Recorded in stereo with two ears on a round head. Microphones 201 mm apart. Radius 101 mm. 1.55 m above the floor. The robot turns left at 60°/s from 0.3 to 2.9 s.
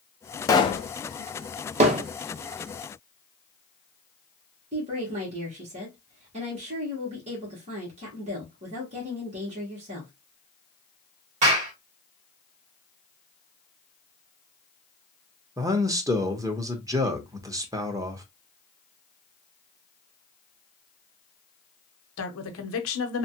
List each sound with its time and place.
0.5 s a pop: 15° left (ahead or behind), 0.5 m; by 0.9 s 35° left (ahead or behind), 0.5 m
1.8 s hammering: 30° right (ahead or behind), 0.8 m
4.7 s a woman speaking: 30° right (ahead or behind), 1.2 m
11.4 s a clap: 35° right (ahead or behind), 1.8 m
15.6 s a man speaking: 15° right (ahead or behind), 0.6 m
22.2 s a woman speaking: 70° left (ahead or behind), 0.9 m